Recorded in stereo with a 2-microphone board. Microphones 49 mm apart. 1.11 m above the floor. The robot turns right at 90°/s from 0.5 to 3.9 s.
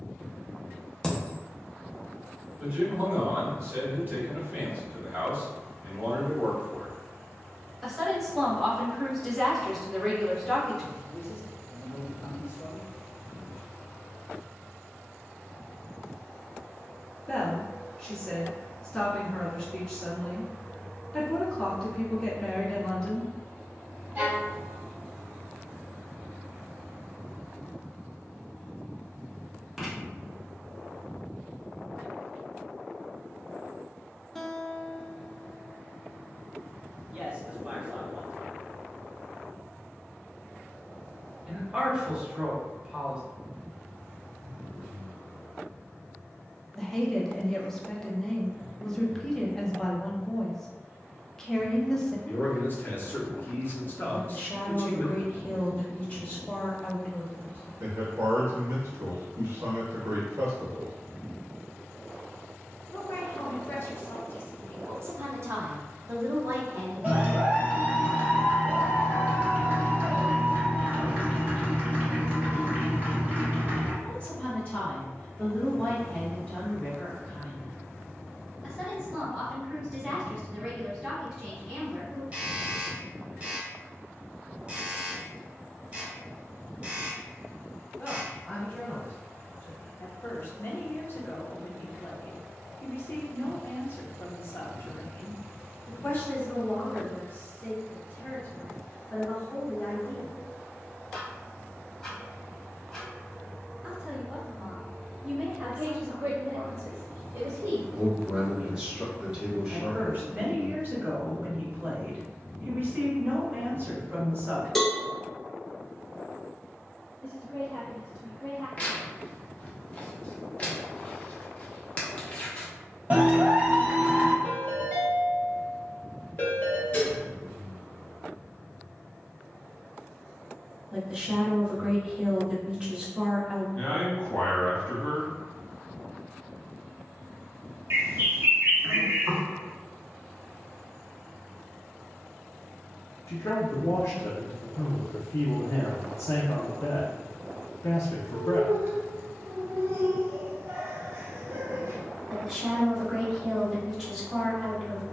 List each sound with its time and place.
1.0 s a dropped coin: 20° left, 0.6 m; by 1.4 s 50° left, 0.6 m
2.6 s a man speaking: 160° right, 1.9 m; by 7.0 s 45° right, 1.9 m
7.8 s a woman speaking: 5° right (ahead or behind), 1.4 m
10.9 s a man speaking: 55° left (ahead or behind), 0.9 m
17.3 s a woman speaking: 10° left (ahead or behind), 1.8 m
24.1 s a violin: 35° right (ahead or behind), 1.3 m
29.8 s writing: centre (ahead or behind), 1.0 m
34.4 s a guitar: 5° left (ahead or behind), 0.5 m
37.1 s a man speaking: 20° right (ahead or behind), 1.2 m
41.5 s a man speaking: 10° right (ahead or behind), 1.3 m
46.8 s a woman speaking: 5° left (ahead or behind), 0.7 m
52.3 s a man speaking: 40° left (ahead or behind), 0.9 m
54.1 s a woman speaking: 30° left (ahead or behind), 1.8 m
57.8 s a man speaking: 75° right (ahead or behind), 0.8 m
62.9 s a woman speaking: 45° left (ahead or behind), 0.8 m
64.8 s a woman speaking: 55° right (ahead or behind), 0.8 m
67.0 s a clap: 25° right (ahead or behind), 1.9 m
74.0 s a woman speaking: 30° left (ahead or behind), 1.3 m
78.6 s a woman speaking: 15° right (ahead or behind), 1.7 m
82.3 s a doorbell: 25° right (ahead or behind), 1.2 m
88.0 s a man speaking: 30° left (ahead or behind), 1.8 m
90.0 s a woman speaking: 50° left (ahead or behind), 0.9 m
95.9 s a woman speaking: 35° left (ahead or behind), 1.4 m
101.1 s ticking: centre (ahead or behind), 1.9 m
103.8 s a woman speaking: 20° right (ahead or behind), 0.8 m
105.6 s a woman speaking: 60° right (ahead or behind), 0.6 m
107.9 s a man speaking: 5° right (ahead or behind), 1.7 m
109.7 s a woman speaking: 45° right (ahead or behind), 1.9 m
114.8 s a cowbell: 5° left (ahead or behind), 0.6 m
117.2 s a woman speaking: 20° left (ahead or behind), 1.2 m
118.8 s tearing paper: 25° left (ahead or behind), 0.8 m
123.1 s a clap: 30° right (ahead or behind), 0.8 m
124.4 s a ringtone: 45° left (ahead or behind), 1.3 m
126.9 s dishes clattering: 30° left (ahead or behind), 1.0 m
130.9 s a woman speaking: 20° right (ahead or behind), 1.2 m
133.8 s a man speaking: 30° left (ahead or behind), 1.1 m
137.9 s a bird: 60° right (ahead or behind), 0.7 m
143.3 s a man speaking: 70° left (ahead or behind), 0.6 m
148.3 s laughter: 50° right (ahead or behind), 0.6 m
152.3 s a woman speaking: 10° right (ahead or behind), 1.6 m